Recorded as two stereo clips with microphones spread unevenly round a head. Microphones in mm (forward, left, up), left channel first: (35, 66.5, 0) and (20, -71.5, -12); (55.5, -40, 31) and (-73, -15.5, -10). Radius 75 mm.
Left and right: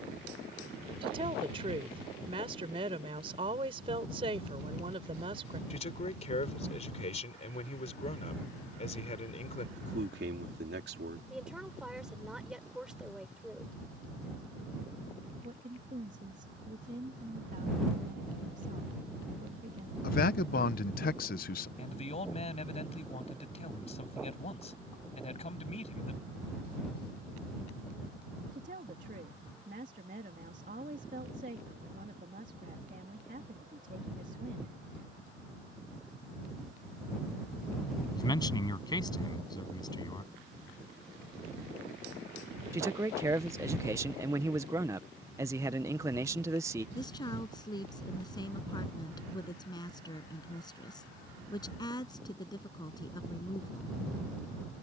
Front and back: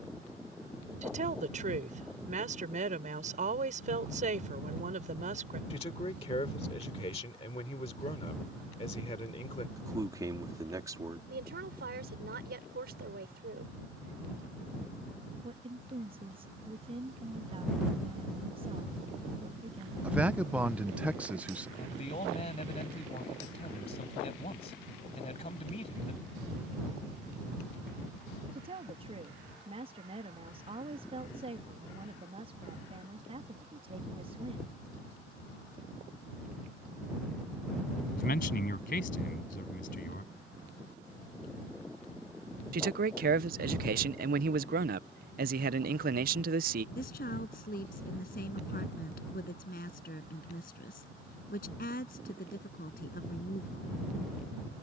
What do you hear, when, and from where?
1.0 s a woman speaking: 155° right
5.7 s a man speaking: 45° left
9.8 s a man speaking: 125° right
11.3 s a woman speaking: 175° left
15.4 s a woman speaking: 140° right
20.0 s a man speaking: 80° left
21.8 s a man speaking: 40° left
28.5 s a woman speaking: 140° right
38.1 s a man speaking: 25° left
42.7 s a man speaking: 170° right
47.0 s a woman speaking: 25° left